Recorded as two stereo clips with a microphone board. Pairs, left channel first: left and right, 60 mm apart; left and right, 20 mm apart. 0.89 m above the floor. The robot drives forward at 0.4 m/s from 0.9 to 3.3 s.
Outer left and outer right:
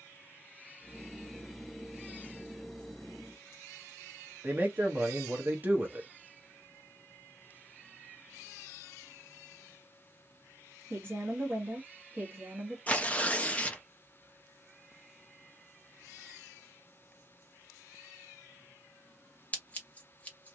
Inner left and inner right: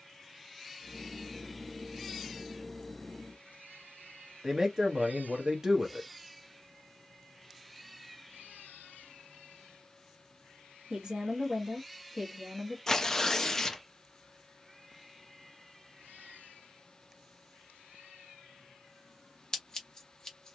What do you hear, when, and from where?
4.4 s a man speaking: 30° right (ahead or behind), 1.0 m
10.9 s a woman speaking: 35° right (ahead or behind), 1.3 m
12.9 s tearing paper: 25° left (ahead or behind), 0.8 m
19.5 s scissors: 25° left (ahead or behind), 1.0 m